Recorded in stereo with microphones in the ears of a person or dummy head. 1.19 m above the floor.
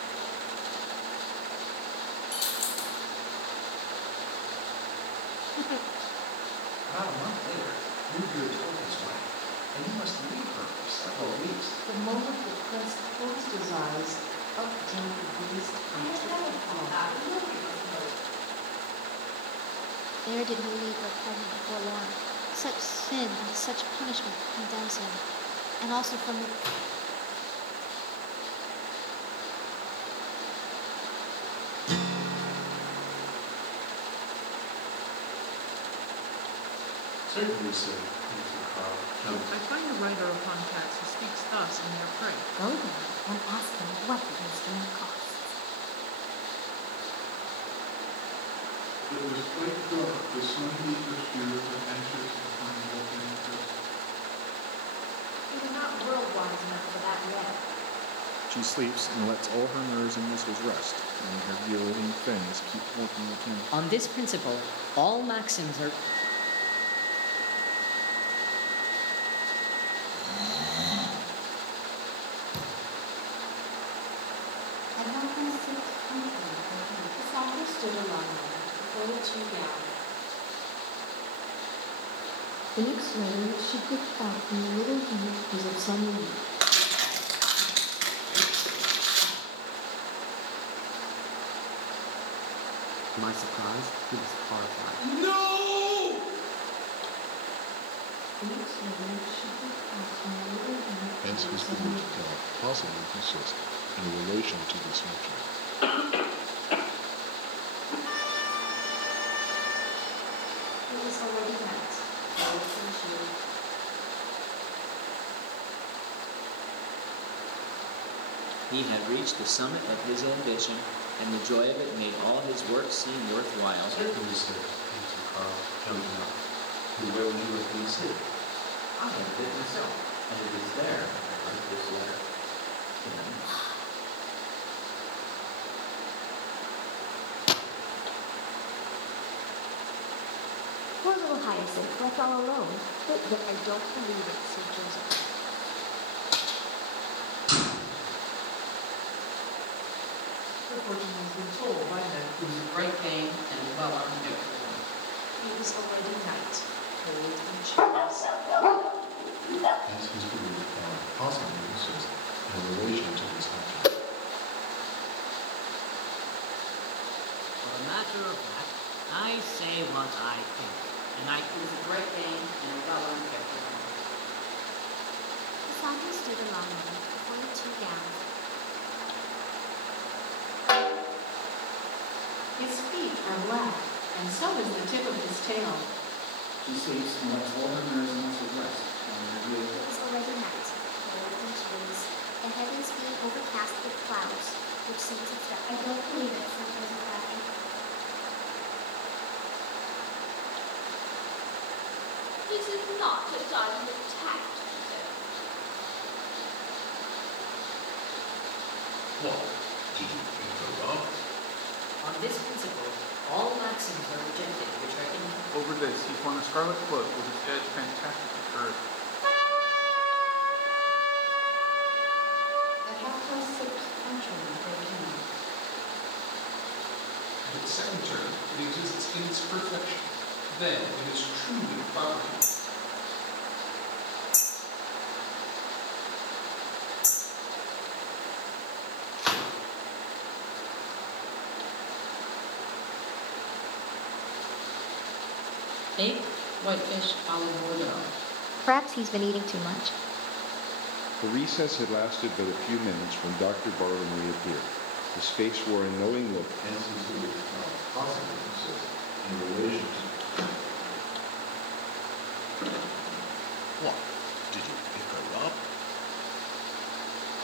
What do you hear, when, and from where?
2.3 s a dropped coin: 45° left (ahead or behind), 1.1 m
5.6 s a giggle: 75° left (ahead or behind), 0.6 m
6.9 s a man speaking: 5° right (ahead or behind), 5.5 m
11.9 s a woman speaking: 30° right (ahead or behind), 1.7 m
15.9 s a woman speaking: 35° left (ahead or behind), 3.5 m
20.3 s a woman speaking: 10° left (ahead or behind), 0.7 m
26.6 s a gunshot: 30° left (ahead or behind), 5.5 m
31.9 s a guitar: 50° right (ahead or behind), 0.5 m
37.3 s a man speaking: 30° left (ahead or behind), 5.5 m
39.5 s a woman speaking: 70° right (ahead or behind), 0.8 m
42.6 s a woman speaking: 15° left (ahead or behind), 1.1 m
49.1 s a man speaking: 30° left (ahead or behind), 7 m
55.5 s a woman speaking: 80° left, 3 m
58.5 s a man speaking: 60° right (ahead or behind), 0.5 m
63.7 s a man speaking: 35° left (ahead or behind), 0.6 m
66.0 s a flute: centre (ahead or behind), 4.5 m
70.1 s snoring: 5° left (ahead or behind), 4.5 m
72.5 s a thud: 25° right (ahead or behind), 3 m
75.0 s a woman speaking: 65° right (ahead or behind), 2 m
77.2 s a woman speaking: 10° right (ahead or behind), 2.5 m
82.8 s a woman speaking: 10° left (ahead or behind), 1.3 m
86.6 s tearing paper: 60° right (ahead or behind), 1.2 m
93.2 s a man speaking: 65° right (ahead or behind), 0.6 m
95.0 s a shout: 10° right (ahead or behind), 4 m
98.4 s a woman speaking: 20° left (ahead or behind), 5 m
101.2 s a man speaking: 30° right (ahead or behind), 0.5 m
105.8 s a cough: 25° left (ahead or behind), 1.7 m
108.1 s a violin: 35° left (ahead or behind), 4 m
110.9 s a woman speaking: 55° left (ahead or behind), 2 m
112.2 s a squeak: 35° left (ahead or behind), 7 m
118.7 s a man speaking: 70° right (ahead or behind), 1.1 m
123.9 s a man speaking: 65° left (ahead or behind), 4.5 m
129.0 s a man speaking: 50° left (ahead or behind), 3 m
133.4 s whispering: 45° left (ahead or behind), 2.5 m
137.5 s a gunshot: 40° left (ahead or behind), 0.8 m
141.0 s a woman speaking: 75° left (ahead or behind), 1.0 m
143.5 s a woman speaking: 75° left (ahead or behind), 1.1 m
145.1 s footsteps: 60° left (ahead or behind), 2 m; by 146.6 s 40° left (ahead or behind), 2.5 m
147.5 s a door slam: 10° right (ahead or behind), 5 m
150.7 s a woman speaking: 10° left (ahead or behind), 2.5 m
152.4 s a woman speaking: centre (ahead or behind), 6.5 m
155.4 s a woman speaking: 75° left (ahead or behind), 2 m
157.8 s a dog barking: 25° left (ahead or behind), 1.1 m
159.9 s a man speaking: 40° left (ahead or behind), 4.5 m
163.8 s a whoosh: 30° left (ahead or behind), 0.9 m
167.6 s a man speaking: 80° right, 0.8 m
171.5 s a woman speaking: 35° left (ahead or behind), 3 m
175.7 s a woman speaking: 80° right, 0.9 m
180.7 s a snare drum: 15° left (ahead or behind), 3.5 m
182.6 s a woman speaking: 25° left (ahead or behind), 3.5 m
186.6 s a man speaking: 75° left (ahead or behind), 2 m
189.7 s a woman speaking: 55° left (ahead or behind), 1.1 m
195.7 s a woman speaking: 25° left (ahead or behind), 6 m
202.5 s a woman speaking: 40° left (ahead or behind), 3 m
209.2 s a man speaking: 20° left (ahead or behind), 5.5 m
212.0 s a man speaking: 25° left (ahead or behind), 4.5 m
215.5 s a man speaking: 5° left (ahead or behind), 1.4 m
219.2 s a trumpet: 80° right, 1.5 m
222.8 s a woman speaking: 15° left (ahead or behind), 4.5 m
227.4 s a man speaking: 35° left (ahead or behind), 6.5 m
232.4 s hammering: 30° left (ahead or behind), 5.5 m
239.2 s a gunshot: 10° right (ahead or behind), 1.9 m
246.0 s a woman speaking: 20° right (ahead or behind), 1.9 m
248.7 s a woman speaking: 10° right (ahead or behind), 0.5 m
251.2 s a man speaking: 45° left (ahead or behind), 0.6 m
256.6 s a man speaking: 25° right (ahead or behind), 2.5 m
260.2 s a drawer: 15° right (ahead or behind), 3 m
263.8 s a man speaking: 45° left (ahead or behind), 0.8 m